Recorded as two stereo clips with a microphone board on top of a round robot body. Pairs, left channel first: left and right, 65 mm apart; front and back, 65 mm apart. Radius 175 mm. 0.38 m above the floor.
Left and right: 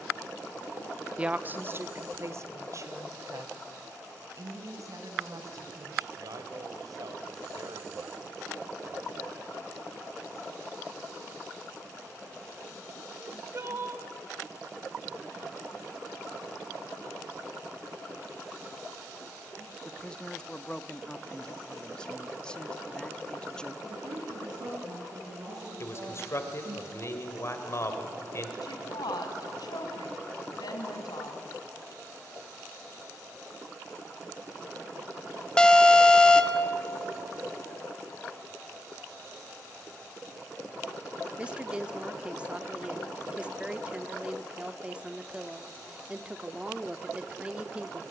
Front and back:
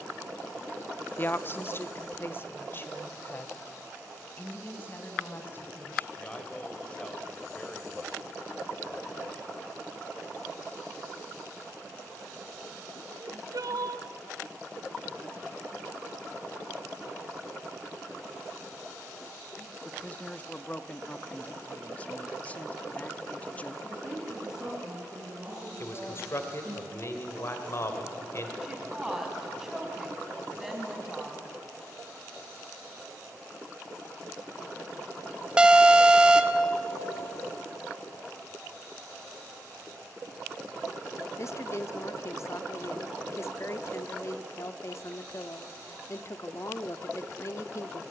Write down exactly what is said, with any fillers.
The oxen stood complacently chewing cud. Indians never know how to eat. The eyeball itself was very low. The prisoners were broken up into columns and sent back into Germany. It was constructed of green white marble and she paused, choking, then went on. Mister Dinsmore came softly in, kissed very tenderly the pale face on the pillow, then took a long look at the tiny pinky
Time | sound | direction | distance
1.2 | a woman speaking | 30° right | 1.0 m
6.2 | a man speaking | 70° right | 3 m
13.1 | crying | 145° right | 0.6 m
19.8 | a man speaking | 30° left | 1.0 m
23.8 | a woman speaking | 100° right | 10 m
25.8 | a man speaking | 45° left | 2.5 m
28.6 | a woman speaking | 95° left | 4 m
35.6 | an alarm | 140° left | 1.6 m
41.4 | a woman speaking | 20° right | 1.2 m